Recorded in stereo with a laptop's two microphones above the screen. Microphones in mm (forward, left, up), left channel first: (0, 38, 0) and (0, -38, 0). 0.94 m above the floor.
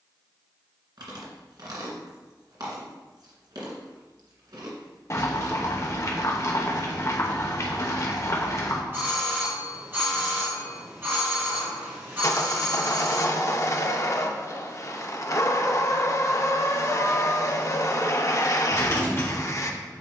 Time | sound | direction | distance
1.0 | chewing | 70° right (ahead or behind) | 1.9 m
5.1 | boiling | 40° left (ahead or behind) | 0.9 m
8.9 | a doorbell | 30° right (ahead or behind) | 1.9 m
12.2 | sawing | 45° left (ahead or behind) | 0.6 m
18.7 | a rattle | 35° left (ahead or behind) | 1.5 m